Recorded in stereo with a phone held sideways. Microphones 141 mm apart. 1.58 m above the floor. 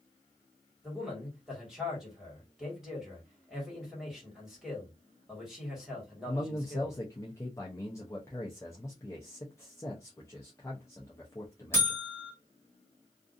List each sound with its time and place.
0.8 s a man speaking: 5° right (ahead or behind), 1.6 m
6.3 s a man speaking: 20° left (ahead or behind), 0.6 m
11.7 s a buzzer: 15° left (ahead or behind), 1.3 m